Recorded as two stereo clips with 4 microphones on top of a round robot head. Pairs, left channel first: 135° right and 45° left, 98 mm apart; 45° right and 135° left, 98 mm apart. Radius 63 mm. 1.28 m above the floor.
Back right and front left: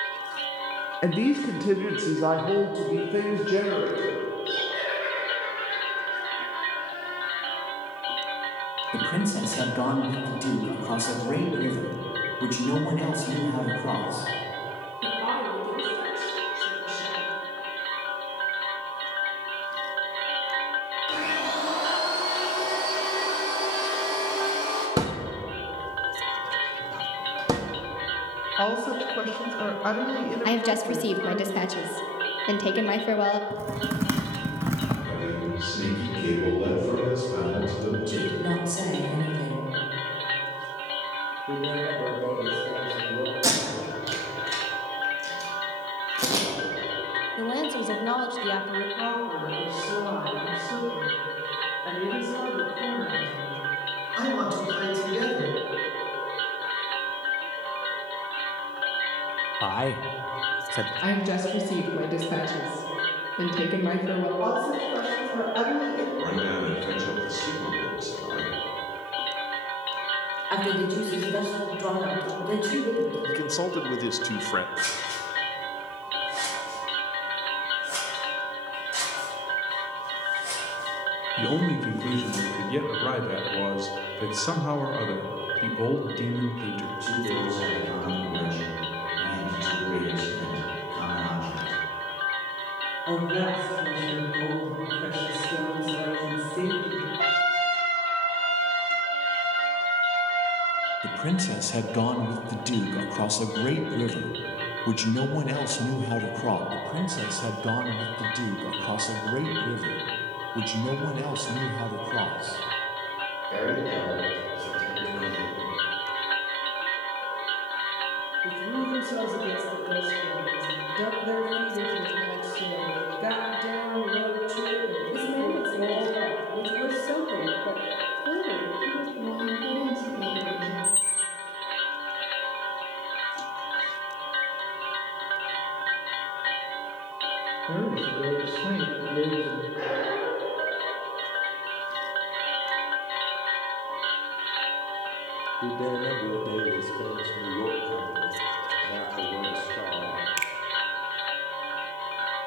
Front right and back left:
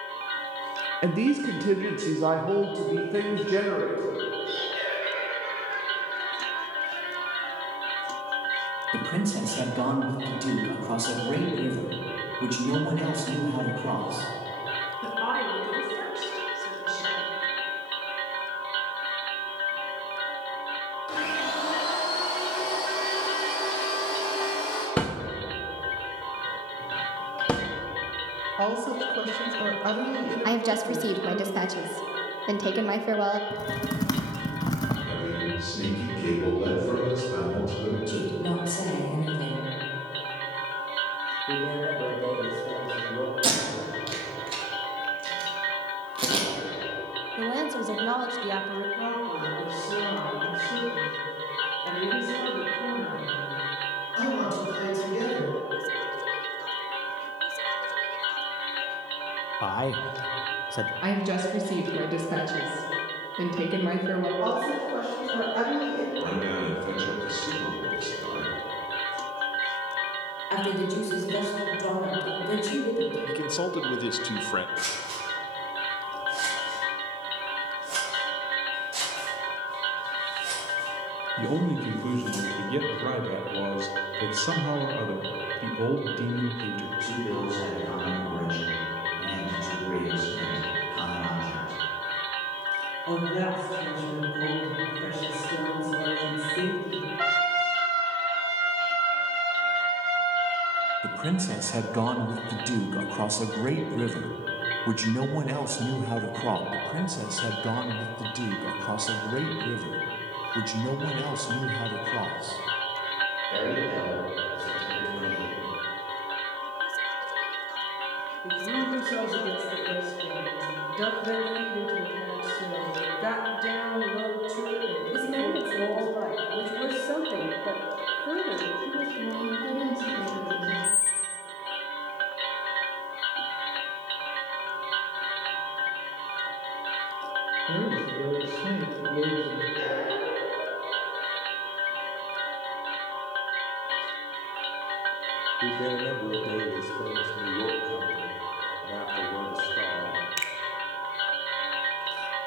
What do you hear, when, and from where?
1.0 s a woman speaking: 160° left, 0.6 m; by 4.2 s 60° left, 1.4 m
4.5 s laughter: 130° left, 2.5 m
8.9 s a man speaking: 155° left, 2 m
15.0 s a woman speaking: 55° left, 3 m
21.1 s a blender: straight ahead, 3 m
25.0 s a thud: 25° left, 0.6 m
28.6 s a woman speaking: 145° left, 0.9 m
30.4 s a woman speaking: 170° right, 0.7 m
33.5 s typing on a keyboard: 10° right, 0.6 m
35.1 s a man speaking: 20° left, 3.5 m
38.1 s a woman speaking: straight ahead, 2.5 m
41.5 s a man speaking: 50° left, 1.9 m
43.4 s tape being pulled: 105° left, 2.5 m
47.4 s a woman speaking: 175° right, 0.8 m
49.0 s a woman speaking: 35° right, 2.0 m
54.2 s a man speaking: 35° right, 4.5 m
59.6 s a man speaking: 80° right, 0.5 m
61.0 s a woman speaking: 175° left, 1.1 m
64.4 s a woman speaking: 120° left, 3.5 m
66.2 s a man speaking: 100° left, 2.5 m
70.5 s a woman speaking: 35° right, 2.5 m
73.3 s a man speaking: 80° right, 0.5 m
74.8 s scissors: 110° left, 4 m
81.4 s a man speaking: 135° left, 0.8 m
87.0 s a man speaking: 45° left, 3 m
93.1 s a woman speaking: 40° right, 3.5 m
97.2 s a trumpet: 40° left, 3.5 m
101.0 s a man speaking: 155° right, 0.7 m
106.7 s a man speaking: 90° left, 0.7 m
113.5 s a man speaking: 140° left, 4.5 m
118.4 s a woman speaking: 55° left, 1.8 m
125.1 s a woman speaking: 155° right, 1.1 m
129.2 s a woman speaking: 55° left, 2.5 m
130.8 s a squeak: 45° right, 0.6 m
137.7 s a man speaking: 125° left, 1.0 m
139.8 s a squeak: 35° right, 2 m
145.6 s a man speaking: 100° right, 0.8 m
150.4 s a finger snap: 75° left, 0.5 m